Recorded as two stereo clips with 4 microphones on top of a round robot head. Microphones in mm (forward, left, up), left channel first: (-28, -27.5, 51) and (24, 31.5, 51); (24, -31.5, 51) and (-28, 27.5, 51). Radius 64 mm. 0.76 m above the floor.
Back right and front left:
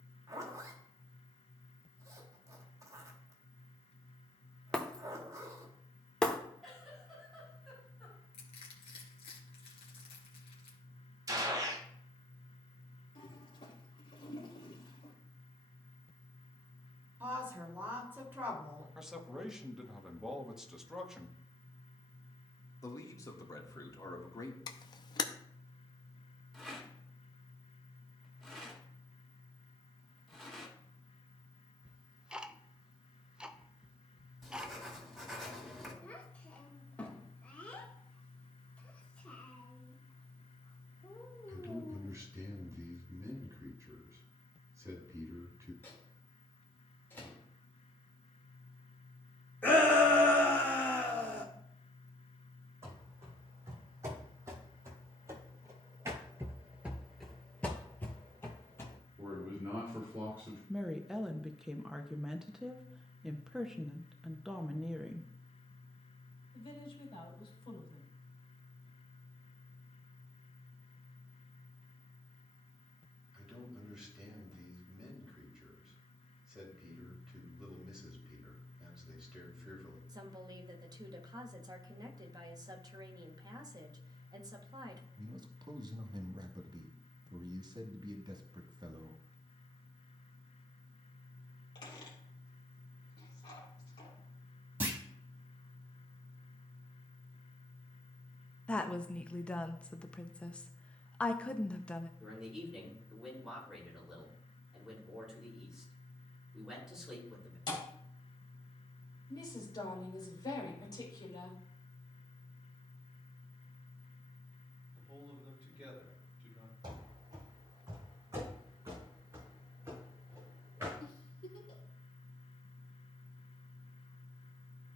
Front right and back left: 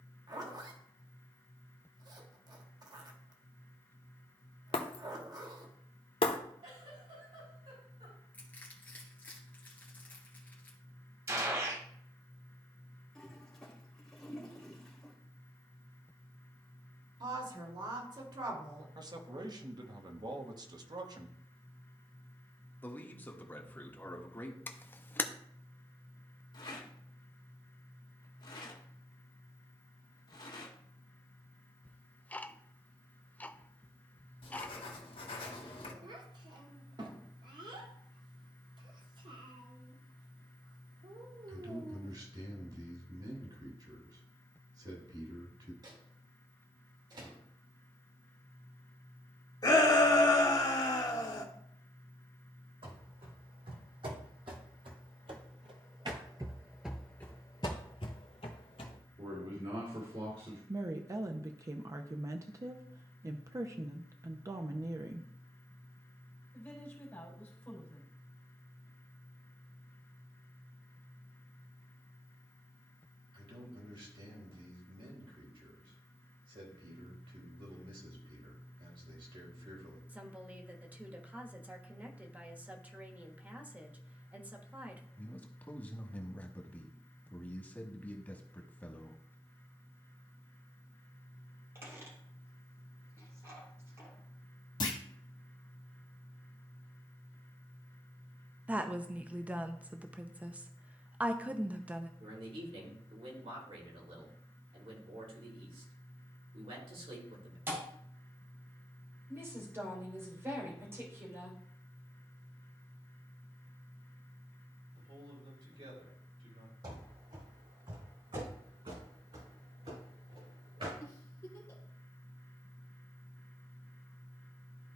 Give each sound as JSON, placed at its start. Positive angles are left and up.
{"t": 0.3, "sound": "a zipper", "azimuth_deg": 100, "distance_m": 1.3}
{"t": 4.7, "sound": "breaking glass", "azimuth_deg": -50, "distance_m": 0.9}
{"t": 6.6, "sound": "a giggle", "azimuth_deg": 135, "distance_m": 4.0}
{"t": 8.3, "sound": "crushing", "azimuth_deg": -120, "distance_m": 1.9}
{"t": 11.3, "sound": "a gunshot", "azimuth_deg": 85, "distance_m": 1.4}
{"t": 13.2, "sound": "a toilet flushing", "azimuth_deg": -135, "distance_m": 2.5}
{"t": 17.2, "sound": "a woman speaking", "azimuth_deg": 110, "distance_m": 2.5}
{"t": 18.9, "sound": "a man speaking", "azimuth_deg": 130, "distance_m": 1.2}
{"t": 22.8, "sound": "a man speaking", "azimuth_deg": -110, "distance_m": 1.4}
{"t": 24.7, "sound": "a camera shutter", "azimuth_deg": -110, "distance_m": 0.6}
{"t": 26.5, "sound": "a rattle", "azimuth_deg": -45, "distance_m": 2.0}
{"t": 31.9, "sound": "ticking", "azimuth_deg": -15, "distance_m": 0.6}
{"t": 34.4, "sound": "writing", "azimuth_deg": -40, "distance_m": 1.8}
{"t": 36.0, "sound": "a child speaking", "azimuth_deg": 155, "distance_m": 1.5}
{"t": 41.5, "sound": "a man speaking", "azimuth_deg": 105, "distance_m": 3.0}
{"t": 45.8, "sound": "a microwave", "azimuth_deg": 165, "distance_m": 2.0}
{"t": 49.6, "sound": "a shout", "azimuth_deg": -65, "distance_m": 1.6}
{"t": 52.8, "sound": "running footsteps", "azimuth_deg": 105, "distance_m": 2.5}
{"t": 59.2, "sound": "a man speaking", "azimuth_deg": 120, "distance_m": 2.5}
{"t": 60.7, "sound": "a woman speaking", "azimuth_deg": 130, "distance_m": 0.6}
{"t": 66.5, "sound": "a woman speaking", "azimuth_deg": -125, "distance_m": 3.5}
{"t": 73.3, "sound": "a man speaking", "azimuth_deg": 130, "distance_m": 3.5}
{"t": 80.1, "sound": "a woman speaking", "azimuth_deg": 65, "distance_m": 1.2}
{"t": 85.2, "sound": "a man speaking", "azimuth_deg": 20, "distance_m": 1.1}
{"t": 91.8, "sound": "a squeak", "azimuth_deg": -170, "distance_m": 3.0}
{"t": 94.8, "sound": "a clunk", "azimuth_deg": -15, "distance_m": 0.8}
{"t": 98.7, "sound": "a woman speaking", "azimuth_deg": 175, "distance_m": 0.6}
{"t": 102.2, "sound": "a man speaking", "azimuth_deg": 130, "distance_m": 3.0}
{"t": 107.7, "sound": "a thud", "azimuth_deg": -165, "distance_m": 2.0}
{"t": 109.3, "sound": "a woman speaking", "azimuth_deg": -170, "distance_m": 3.0}
{"t": 114.9, "sound": "a man speaking", "azimuth_deg": 125, "distance_m": 4.5}
{"t": 116.8, "sound": "running footsteps", "azimuth_deg": 90, "distance_m": 1.8}
{"t": 121.0, "sound": "a giggle", "azimuth_deg": -110, "distance_m": 1.7}